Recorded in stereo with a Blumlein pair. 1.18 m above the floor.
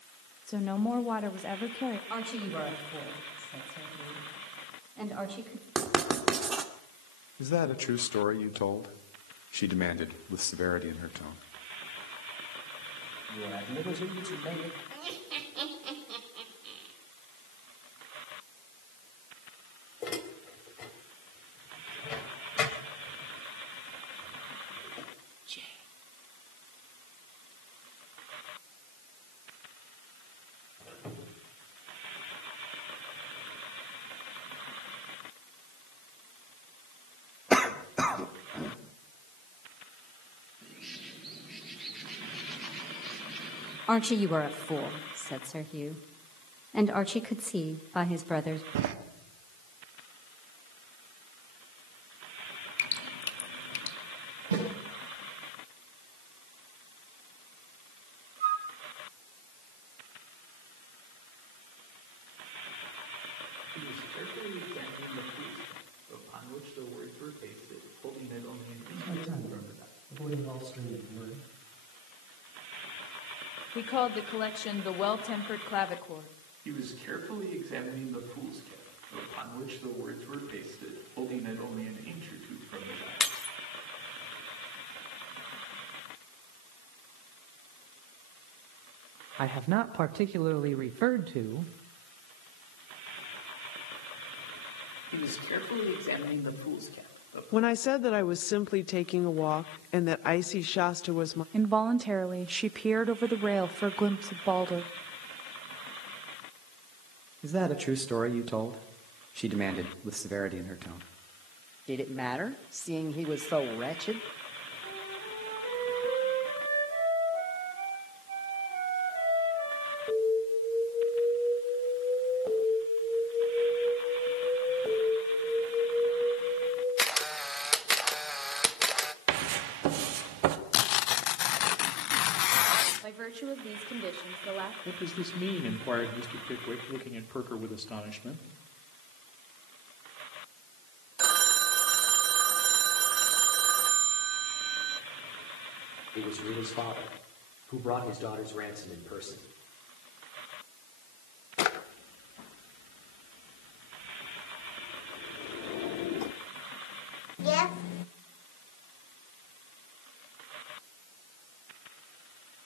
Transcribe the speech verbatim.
So no more water was ever carried. Archie, you are a fool, said Sir Hugh. And Archie could... Is that a true story you told? She demanded, with severity in her tone. You are at liberty to make it. Archie, you are a fool, said Sir Hugh. And Archie could see by his brother's... He called the collection the Well-Tempered Clavichord. He was carefully examining the fool's cap, upon which the words were pasted, holding it only an inch or two from his eye. I have not particularly referred to... He was carefully examining the fool's cap. When I said that I was simply taking a walk and that icy Shasta was my... Involuntarily, she peered over the rail for a glimpse of Balder. Is that a true story you told? She demanded, with severity in her tone. Did it matter, seeing he was so wretched? Of these conditions, the last... What does this mean? Inquired Mister Pickwick, looking at Perker with astonishment. It was Rita's father, who brought his daughter's ransom in person. Yes.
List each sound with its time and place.
0.5 s a woman speaking: 15° left, 1.8 m
2.1 s a woman speaking: 10° right, 6.5 m
5.8 s writing: 15° right, 2.5 m
7.4 s a man speaking: 60° left, 1.1 m
13.3 s a man speaking: straight ahead, 6 m
14.9 s laughter: 30° right, 6 m
20.0 s dishes clattering: 30° left, 3.5 m
25.5 s whispering: 25° right, 1.8 m
30.8 s a squeak: 5° left, 4.5 m
37.5 s a cough: 5° right, 2 m
40.6 s a bird: 10° right, 7 m
43.9 s a woman speaking: 5° left, 1.5 m
48.8 s a door slam: 55° right, 1.2 m
52.8 s dripping: 60° left, 1.5 m
54.5 s a snare drum: 70° right, 8 m
58.4 s a flute: 65° right, 8 m
63.8 s a man speaking: 40° right, 4.5 m
68.9 s a man speaking: 5° right, 8 m
73.8 s a woman speaking: 35° left, 1.7 m
76.7 s a man speaking: 40° right, 7 m
83.2 s breaking glass: 20° left, 2.5 m
89.4 s a man speaking: 45° right, 0.8 m
95.1 s a man speaking: 70° left, 2 m
97.5 s a woman speaking: 40° left, 0.5 m
101.5 s a woman speaking: 15° right, 0.9 m
107.4 s a man speaking: 15° right, 1.5 m
111.9 s a woman speaking: 5° right, 1.2 m
114.8 s a flute: 70° right, 8 m
120.1 s an alarm: 5° left, 4 m
127.0 s a camera shutter: straight ahead, 1.0 m
129.3 s writing: 50° right, 1.5 m
130.7 s tearing paper: 40° left, 0.6 m
133.0 s a woman speaking: 30° right, 2 m
134.8 s a man speaking: 15° left, 3.5 m
141.2 s a phone ringing: 30° right, 1.2 m
146.2 s a man speaking: 40° left, 3.5 m
151.6 s a drawer: 50° left, 0.8 m
157.4 s a child speaking: 55° left, 0.6 m